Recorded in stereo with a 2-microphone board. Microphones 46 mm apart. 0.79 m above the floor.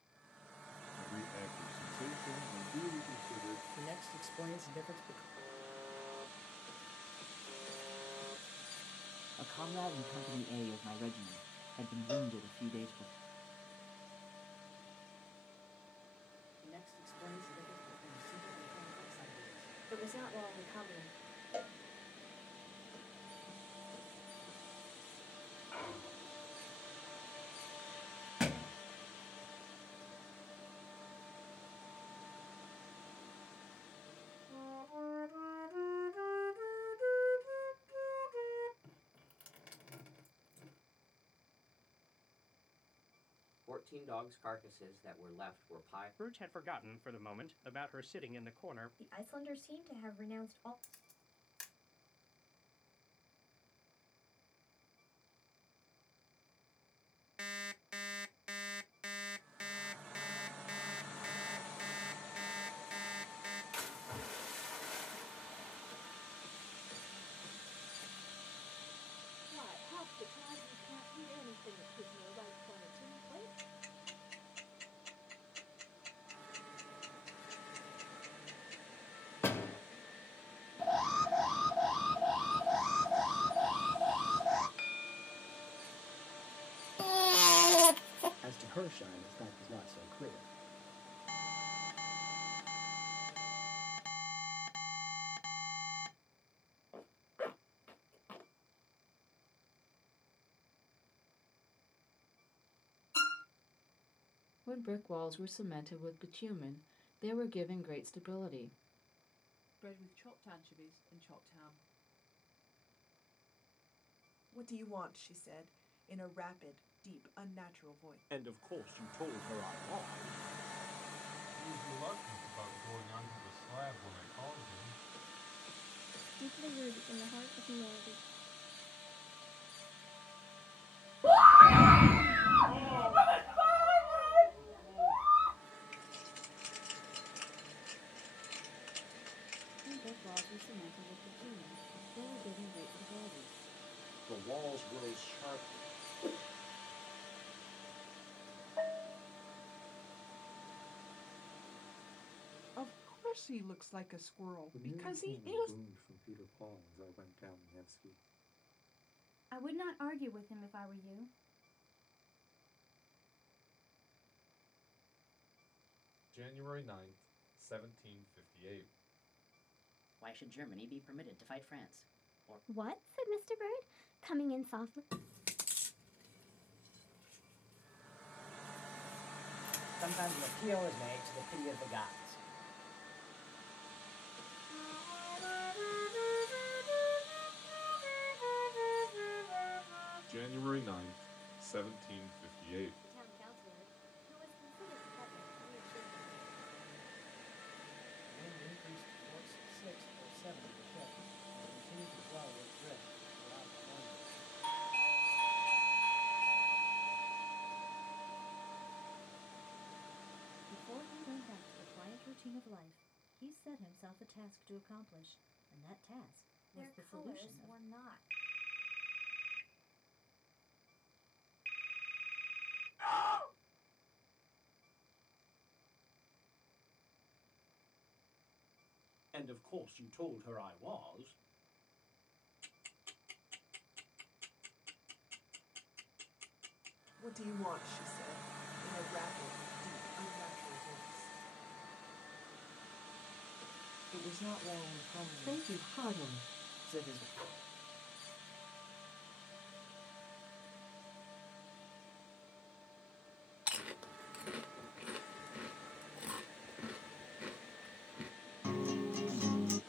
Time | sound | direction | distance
1.0 | a man speaking | 30° left (ahead or behind) | 0.8 m
3.8 | a man speaking | 10° right (ahead or behind) | 0.7 m
5.4 | a buzzer | 60° right (ahead or behind) | 0.8 m
9.4 | a man speaking | 10° left (ahead or behind) | 0.6 m
12.1 | a cowbell | 40° left (ahead or behind) | 1.3 m
16.6 | a man speaking | 10° right (ahead or behind) | 2 m
19.9 | a woman speaking | 20° right (ahead or behind) | 2.5 m
21.5 | a cowbell | 35° right (ahead or behind) | 1.1 m
25.7 | a clunk | 30° left (ahead or behind) | 1.3 m
28.4 | a thud | 10° right (ahead or behind) | 0.8 m
34.5 | a flute | 75° right (ahead or behind) | 0.7 m
38.8 | dripping | 30° right (ahead or behind) | 2.5 m
43.7 | a man speaking | 35° right (ahead or behind) | 2.0 m
46.2 | a man speaking | 15° right (ahead or behind) | 0.5 m
49.0 | a woman speaking | 35° left (ahead or behind) | 1.6 m
50.8 | a camera shutter | 5° left (ahead or behind) | 0.9 m
57.4 | an alarm clock | 20° right (ahead or behind) | 0.5 m
63.7 | a splash | 5° left (ahead or behind) | 2.0 m
69.5 | a woman speaking | 20° right (ahead or behind) | 2 m
73.6 | ticking | 10° right (ahead or behind) | 2.5 m
79.4 | a door slam | 60° left (ahead or behind) | 1.1 m
80.8 | an alarm | centre (ahead or behind) | 1.0 m
84.8 | a bell | 5° right (ahead or behind) | 0.9 m
87.0 | a baby crying | 35° left (ahead or behind) | 0.7 m
88.4 | a man speaking | 20° right (ahead or behind) | 1.2 m
91.3 | an alarm | 30° left (ahead or behind) | 0.9 m
96.9 | a zipper | 45° left (ahead or behind) | 1.0 m
103.1 | a violin | 65° left (ahead or behind) | 1.0 m
104.7 | a woman speaking | 25° left (ahead or behind) | 1.0 m
109.8 | a woman speaking | 30° left (ahead or behind) | 1.0 m
114.5 | a woman speaking | 15° left (ahead or behind) | 1.0 m
118.3 | a man speaking | 60° right (ahead or behind) | 0.7 m
121.6 | a man speaking | 15° right (ahead or behind) | 3 m
126.4 | a woman speaking | centre (ahead or behind) | 0.5 m
131.2 | a scream | 45° right (ahead or behind) | 0.7 m
135.9 | keys jangling | 20° right (ahead or behind) | 3 m
139.8 | a woman speaking | 35° right (ahead or behind) | 0.6 m
144.3 | a man speaking | 5° left (ahead or behind) | 1.2 m
146.2 | a whoosh | 55° left (ahead or behind) | 1.0 m
148.8 | a bell | 45° right (ahead or behind) | 1.3 m
152.8 | a woman speaking | 25° left (ahead or behind) | 0.8 m
154.7 | a man speaking | 55° left (ahead or behind) | 1.3 m
159.5 | a woman speaking | 60° right (ahead or behind) | 1.0 m
166.3 | a man speaking | 30° right (ahead or behind) | 2.5 m
170.2 | a man speaking | 10° left (ahead or behind) | 1.1 m
172.7 | a woman speaking | 15° right (ahead or behind) | 0.5 m
175.1 | chewing | 35° right (ahead or behind) | 1.7 m
180.0 | a man speaking | 35° left (ahead or behind) | 1.4 m
184.7 | a flute | 30° left (ahead or behind) | 1.5 m
190.3 | a man speaking | centre (ahead or behind) | 1.5 m
193.0 | a woman speaking | 20° right (ahead or behind) | 2 m
198.3 | a man speaking | centre (ahead or behind) | 1.0 m
204.6 | a doorbell | 45° left (ahead or behind) | 1.3 m
210.7 | a woman speaking | 35° right (ahead or behind) | 0.7 m
216.8 | a woman speaking | 35° left (ahead or behind) | 1.7 m
218.3 | a phone ringing | 20° left (ahead or behind) | 1.1 m
223.0 | a scream | 55° left (ahead or behind) | 1.4 m
229.3 | a man speaking | 40° right (ahead or behind) | 2 m
232.6 | ticking | 55° right (ahead or behind) | 0.9 m
237.2 | a woman speaking | 10° left (ahead or behind) | 1.8 m
244.1 | a woman speaking | centre (ahead or behind) | 1.5 m
245.5 | a man speaking | 10° left (ahead or behind) | 1.0 m
247.3 | a microwave | 55° right (ahead or behind) | 2.5 m
253.7 | chewing | 25° right (ahead or behind) | 0.8 m
258.6 | a guitar | 50° right (ahead or behind) | 1.8 m